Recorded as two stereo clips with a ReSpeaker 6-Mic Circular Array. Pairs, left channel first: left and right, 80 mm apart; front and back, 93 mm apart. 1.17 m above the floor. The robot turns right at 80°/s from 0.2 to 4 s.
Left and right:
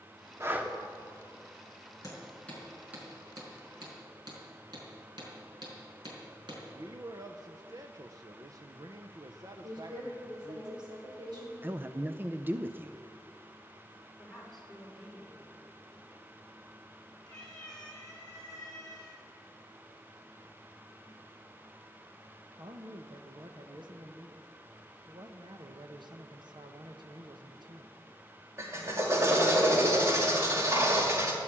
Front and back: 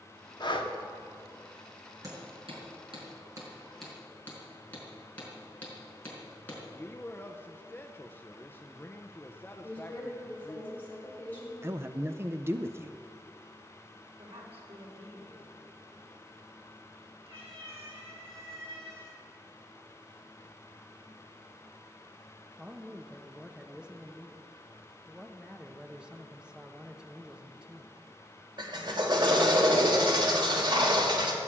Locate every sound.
0.4 s breathing: 35° right, 1.2 m; by 0.7 s 10° right, 1.2 m
2.0 s hammering: 130° left, 4.5 m; by 6.6 s 75° right, 4.5 m
6.7 s a man speaking: 65° right, 0.7 m
9.6 s a woman speaking: 70° right, 5 m
11.6 s a man speaking: 135° right, 0.6 m
14.2 s a woman speaking: 175° left, 4.5 m
17.3 s a cat meowing: 175° left, 4.5 m
22.6 s a man speaking: 100° right, 1.3 m
28.6 s a drill: 145° right, 2 m